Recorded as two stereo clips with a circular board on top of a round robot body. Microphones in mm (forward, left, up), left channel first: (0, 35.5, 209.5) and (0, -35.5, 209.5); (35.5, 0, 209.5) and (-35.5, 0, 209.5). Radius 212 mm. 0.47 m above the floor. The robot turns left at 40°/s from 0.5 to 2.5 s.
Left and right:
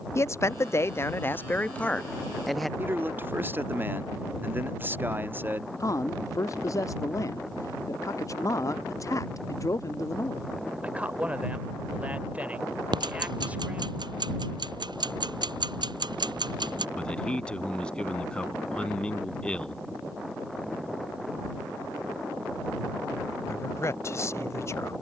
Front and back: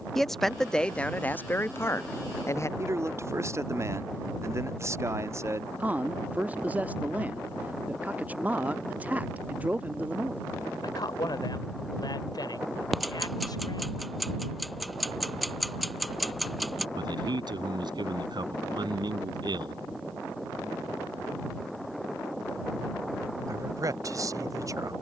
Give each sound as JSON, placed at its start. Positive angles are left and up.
{"t": 0.1, "sound": "a man speaking", "azimuth_deg": 80}
{"t": 2.8, "sound": "a man speaking", "azimuth_deg": -145}
{"t": 5.8, "sound": "a man speaking", "azimuth_deg": 115}
{"t": 10.8, "sound": "a man speaking", "azimuth_deg": -20}
{"t": 12.9, "sound": "ticking", "azimuth_deg": -90}
{"t": 17.0, "sound": "a man speaking", "azimuth_deg": 165}
{"t": 23.5, "sound": "a man speaking", "azimuth_deg": 140}